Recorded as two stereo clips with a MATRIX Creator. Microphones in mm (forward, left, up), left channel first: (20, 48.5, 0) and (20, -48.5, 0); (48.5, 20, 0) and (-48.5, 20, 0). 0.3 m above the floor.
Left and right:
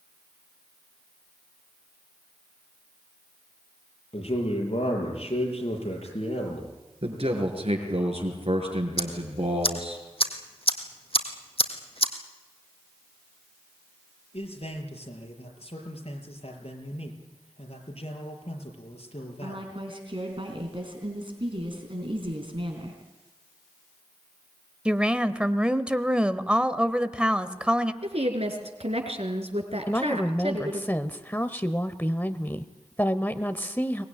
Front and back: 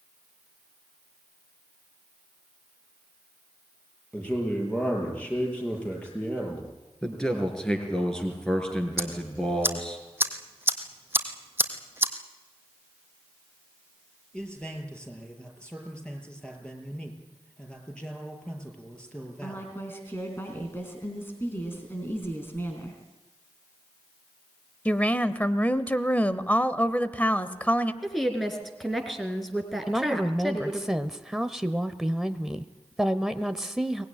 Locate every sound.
4.1 s a man speaking: 75° left, 7 m
7.0 s a man speaking: 80° right, 5.5 m
9.0 s ticking: 110° left, 1.9 m
14.3 s a man speaking: 80° left, 5.5 m
19.4 s a woman speaking: 65° right, 3.5 m
24.9 s a woman speaking: 35° right, 1.0 m
28.0 s a woman speaking: 90° right, 4 m
29.9 s a woman speaking: 100° left, 1.0 m